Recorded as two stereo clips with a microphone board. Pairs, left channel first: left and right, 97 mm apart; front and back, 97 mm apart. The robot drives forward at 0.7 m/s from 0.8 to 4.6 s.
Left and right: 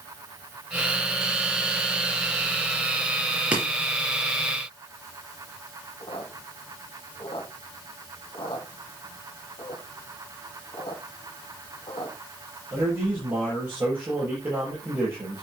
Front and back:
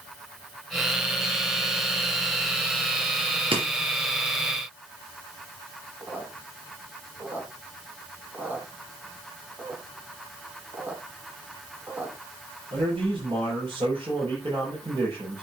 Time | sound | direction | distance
3.5 | breaking glass | 165° right | 5 m
6.0 | a squeak | 110° left | 1.9 m
12.7 | a man speaking | 155° right | 8 m